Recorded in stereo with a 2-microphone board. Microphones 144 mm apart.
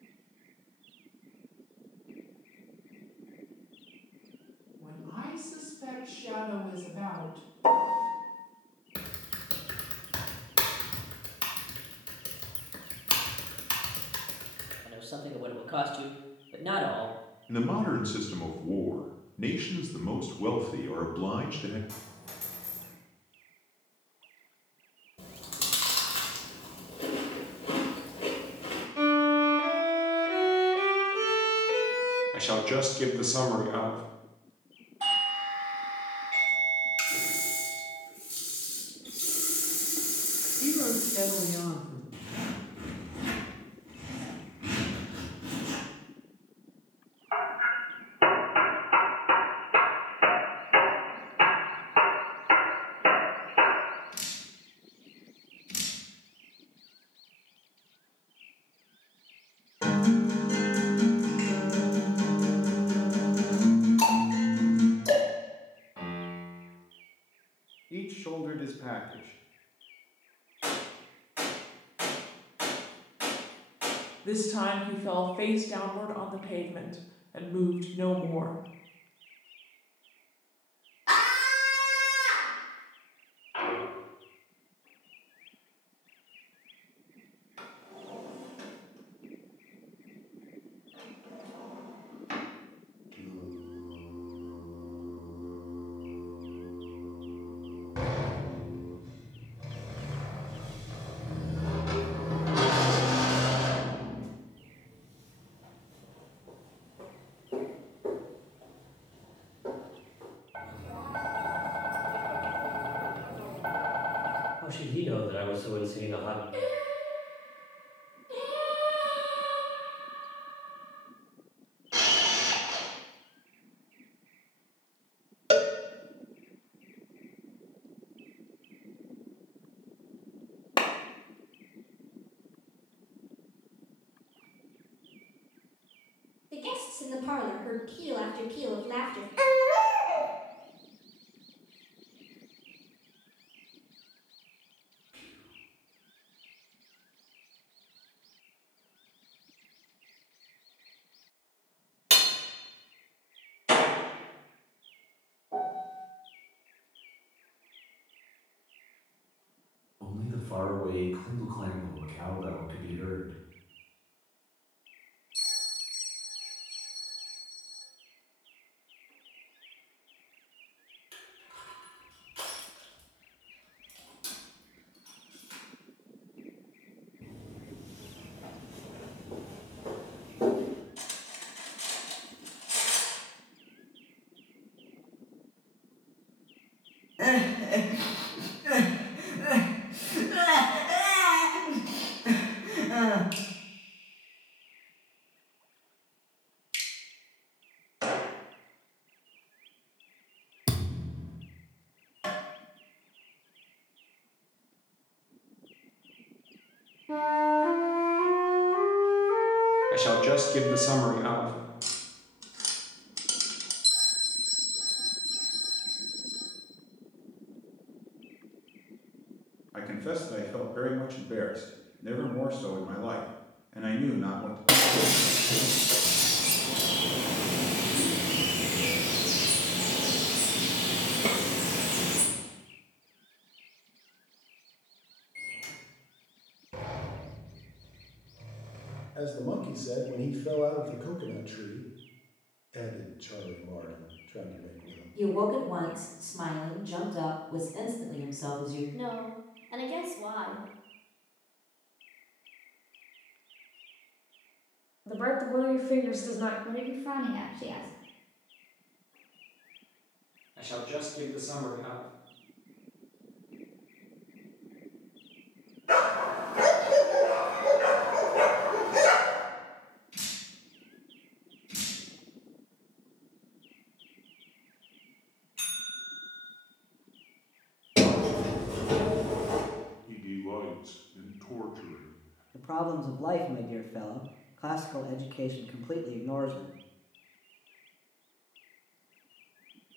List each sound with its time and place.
4.8 s a woman speaking: 25° right (ahead or behind), 0.8 m; by 7.4 s 30° right (ahead or behind), 3.5 m
7.6 s a piano: 60° left (ahead or behind), 0.8 m
8.9 s typing on a keyboard: 35° left (ahead or behind), 0.7 m
14.8 s a man speaking: 45° right (ahead or behind), 0.7 m
17.5 s a man speaking: 10° left (ahead or behind), 0.6 m
21.9 s a dropped coin: 50° right (ahead or behind), 1.2 m
25.2 s chewing: 45° left (ahead or behind), 0.6 m
29.0 s a violin: 25° right (ahead or behind), 0.5 m
32.3 s a man speaking: 5° right (ahead or behind), 0.8 m
35.0 s a doorbell: 55° right (ahead or behind), 1.6 m
37.0 s a running tap: 10° left (ahead or behind), 0.8 m
40.6 s a woman speaking: 10° left (ahead or behind), 0.8 m
42.1 s a zipper: 40° right (ahead or behind), 1.4 m
47.3 s hammering: 50° right (ahead or behind), 1.2 m
54.1 s dripping: 85° left, 0.6 m
59.8 s a guitar: 15° left (ahead or behind), 1.4 m
64.0 s ticking: 50° left (ahead or behind), 1.4 m
66.0 s a piano: 30° right (ahead or behind), 2.5 m
67.9 s a man speaking: 15° left (ahead or behind), 0.6 m
70.6 s a gunshot: 15° right (ahead or behind), 1.8 m
74.2 s a woman speaking: 20° left (ahead or behind), 0.6 m
81.1 s a scream: 50° right (ahead or behind), 2.0 m
83.5 s a clunk: 55° left (ahead or behind), 0.7 m
87.6 s a drawer: 65° right (ahead or behind), 1.7 m
93.1 s singing: 40° left (ahead or behind), 1.2 m
98.0 s a sliding door: 25° right (ahead or behind), 1.0 m
104.5 s footsteps: 50° right (ahead or behind), 0.9 m
110.5 s tapping: 40° right (ahead or behind), 0.6 m
114.6 s a man speaking: 20° left (ahead or behind), 0.9 m
116.5 s singing: 65° right (ahead or behind), 1.8 m
121.9 s a camera shutter: 25° right (ahead or behind), 0.6 m
125.5 s a cowbell: 45° right (ahead or behind), 0.5 m
130.8 s a clap: 35° left (ahead or behind), 0.5 m
136.5 s a woman speaking: 75° right (ahead or behind), 2 m
139.4 s a baby crying: 35° right (ahead or behind), 1.3 m
145.1 s whispering: 40° right (ahead or behind), 2 m
152.1 s hammering: 55° right (ahead or behind), 1.3 m
153.7 s a gunshot: 80° right, 2 m
155.5 s a piano: 45° right (ahead or behind), 1.4 m
160.0 s a man speaking: 40° right (ahead or behind), 2.5 m
165.3 s a bell: 45° right (ahead or behind), 2.5 m
171.1 s crushing: 45° right (ahead or behind), 1.3 m
177.2 s footsteps: 60° right (ahead or behind), 1.1 m; by 180.8 s 45° right (ahead or behind), 3 m
181.0 s cutlery clinking: 55° left (ahead or behind), 0.8 m
187.2 s crying: 25° right (ahead or behind), 1.4 m
193.3 s dripping: 35° right (ahead or behind), 0.8 m
198.0 s a gunshot: 30° right (ahead or behind), 0.5 m
200.7 s a thud: 35° right (ahead or behind), 0.9 m
202.2 s tapping: 5° left (ahead or behind), 1.9 m
207.1 s a flute: 15° right (ahead or behind), 0.8 m
209.9 s a man speaking: 5° left (ahead or behind), 0.7 m
211.8 s tapping: 25° right (ahead or behind), 0.7 m
213.8 s a bell: 40° right (ahead or behind), 2 m
219.7 s a man speaking: centre (ahead or behind), 0.7 m
224.7 s breaking glass: 35° right (ahead or behind), 1.2 m
226.1 s a bird: 65° right (ahead or behind), 1.8 m
231.2 s a snare drum: 55° right (ahead or behind), 0.6 m
235.3 s a microwave: 55° right (ahead or behind), 2 m
236.7 s a sliding door: 75° right (ahead or behind), 0.7 m
239.2 s a man speaking: 40° left (ahead or behind), 0.8 m
245.2 s a woman speaking: 30° right (ahead or behind), 1.6 m
248.9 s a woman speaking: 50° right (ahead or behind), 0.8 m
255.1 s a woman speaking: 20° left (ahead or behind), 0.8 m
256.6 s a woman speaking: 30° right (ahead or behind), 0.7 m
260.6 s a man speaking: 40° right (ahead or behind), 1.1 m
265.9 s a dog barking: 75° right (ahead or behind), 2.5 m
270.1 s dripping: 60° right (ahead or behind), 2 m
275.6 s a bell: 45° right (ahead or behind), 0.9 m
278.0 s a sliding door: 65° right (ahead or behind), 1.7 m
280.1 s a man speaking: 25° left (ahead or behind), 0.7 m
282.5 s a man speaking: 20° left (ahead or behind), 0.5 m